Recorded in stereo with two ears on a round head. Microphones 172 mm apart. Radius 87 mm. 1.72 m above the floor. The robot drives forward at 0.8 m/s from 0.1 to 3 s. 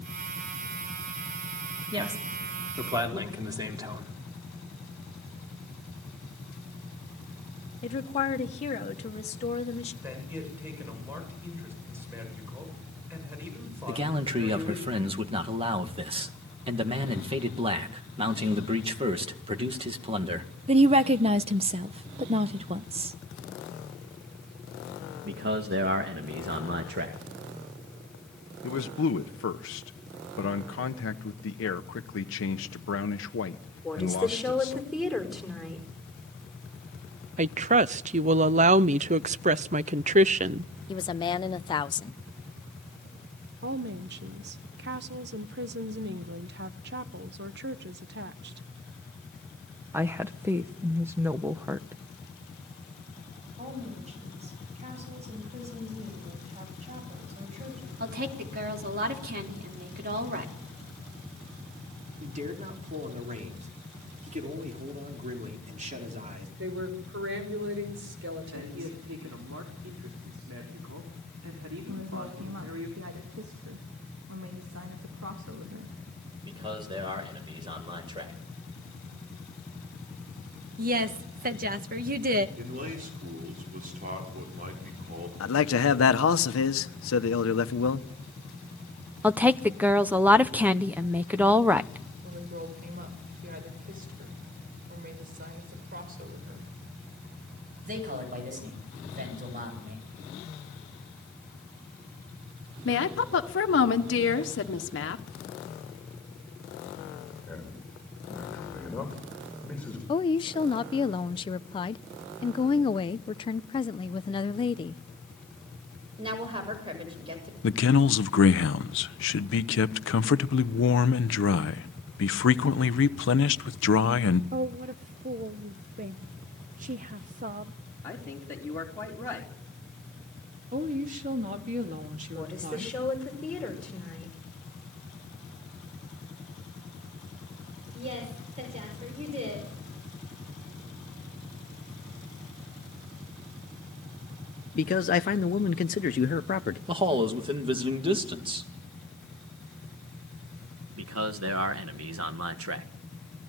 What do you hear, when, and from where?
1.9 s a woman speaking: 25° right (ahead or behind), 4 m; by 4.1 s 20° right (ahead or behind), 5 m
7.8 s a woman speaking: 35° left (ahead or behind), 1.7 m
10.0 s a man speaking: 10° right (ahead or behind), 9 m
13.9 s a man speaking: 30° right (ahead or behind), 2 m
20.7 s a woman speaking: 30° right (ahead or behind), 0.8 m
25.2 s a man speaking: 60° right (ahead or behind), 2 m
28.6 s a man speaking: 75° left (ahead or behind), 1.1 m
33.8 s a woman speaking: centre (ahead or behind), 5.5 m
37.4 s a woman speaking: 35° right (ahead or behind), 0.5 m
40.9 s a woman speaking: 25° left (ahead or behind), 0.7 m
43.6 s a woman speaking: 55° right (ahead or behind), 1.1 m
49.9 s a woman speaking: 15° right (ahead or behind), 0.8 m
53.6 s a woman speaking: 35° right (ahead or behind), 9.5 m
58.0 s a woman speaking: 55° right (ahead or behind), 4 m
62.2 s a man speaking: 40° right (ahead or behind), 4.5 m
66.6 s a woman speaking: 70° right (ahead or behind), 6.5 m
68.5 s a man speaking: 85° right, 5 m
71.9 s a woman speaking: 80° right, 3 m
76.4 s a man speaking: 25° right (ahead or behind), 7 m
80.8 s a woman speaking: 45° right (ahead or behind), 1.6 m
82.6 s a man speaking: 45° right (ahead or behind), 6 m
85.4 s a man speaking: 80° left, 1.3 m
89.2 s a woman speaking: 10° right (ahead or behind), 0.7 m
92.2 s a woman speaking: 50° right (ahead or behind), 6.5 m
97.8 s a man speaking: 45° right (ahead or behind), 9.5 m
102.8 s a woman speaking: 65° left (ahead or behind), 1.5 m
107.5 s a man speaking: 5° left (ahead or behind), 5 m
110.1 s a woman speaking: 25° left (ahead or behind), 0.6 m
116.2 s a woman speaking: 30° right (ahead or behind), 7 m
117.6 s a man speaking: 70° left (ahead or behind), 1.0 m
124.5 s a woman speaking: 40° right (ahead or behind), 0.8 m
128.0 s a woman speaking: 15° left (ahead or behind), 4.5 m
130.7 s a woman speaking: 45° right (ahead or behind), 3 m
132.3 s a woman speaking: 5° left (ahead or behind), 6.5 m
137.9 s a woman speaking: 35° right (ahead or behind), 6.5 m
144.8 s a man speaking: 45° left (ahead or behind), 0.6 m
146.9 s a man speaking: 25° right (ahead or behind), 2.5 m
151.0 s a man speaking: 85° right, 1.9 m